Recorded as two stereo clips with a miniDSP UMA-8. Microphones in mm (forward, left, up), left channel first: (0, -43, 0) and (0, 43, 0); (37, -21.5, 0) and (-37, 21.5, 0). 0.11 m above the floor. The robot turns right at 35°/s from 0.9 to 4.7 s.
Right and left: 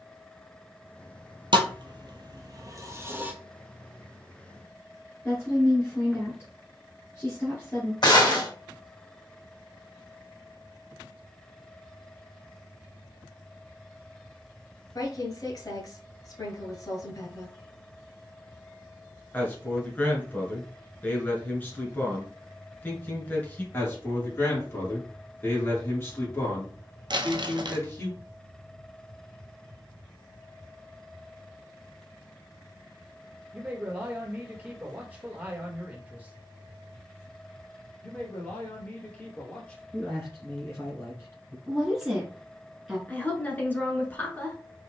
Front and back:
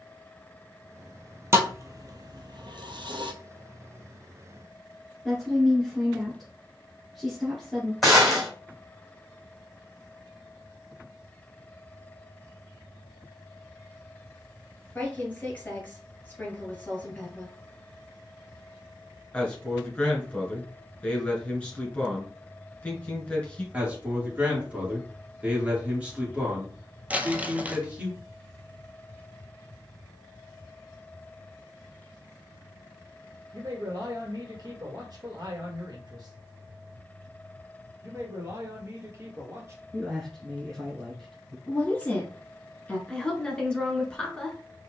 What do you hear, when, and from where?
1.5 s a thud: 95° left, 0.7 m; by 3.3 s 155° left, 0.7 m
5.2 s a woman speaking: 120° right, 1.4 m
8.0 s a gunshot: 120° right, 3 m
14.9 s a woman speaking: 90° right, 1.5 m
19.3 s a man speaking: 75° right, 1.5 m
23.7 s a man speaking: 140° right, 2 m
27.1 s crumpling: 80° left, 0.5 m
33.5 s a man speaking: 155° left, 1.7 m
38.0 s a man speaking: 160° right, 1.9 m
39.9 s a man speaking: 110° right, 1.7 m
41.7 s a woman speaking: 10° left, 1.6 m
43.1 s a woman speaking: 85° right, 1.1 m